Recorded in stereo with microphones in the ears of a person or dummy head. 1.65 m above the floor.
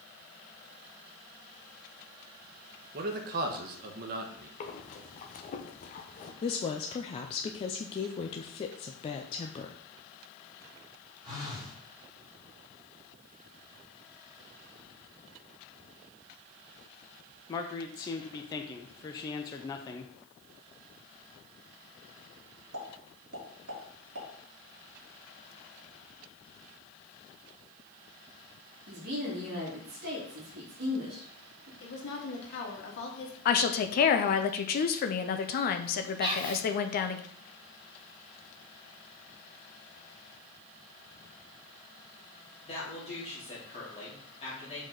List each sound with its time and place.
2.9 s a man speaking: 55° right (ahead or behind), 1.2 m
4.6 s breathing: 40° left (ahead or behind), 0.9 m
6.4 s a woman speaking: 25° left (ahead or behind), 0.5 m
11.2 s a phone buzzing: centre (ahead or behind), 4 m
17.5 s a man speaking: 20° left (ahead or behind), 0.5 m
22.7 s a pop: 85° right, 2.5 m
28.9 s a woman speaking: 55° right (ahead or behind), 2 m
31.8 s a woman speaking: 65° left (ahead or behind), 2 m
33.5 s a woman speaking: 50° left (ahead or behind), 0.6 m
36.2 s whispering: 25° right (ahead or behind), 1.7 m
42.6 s a woman speaking: 35° left (ahead or behind), 3.5 m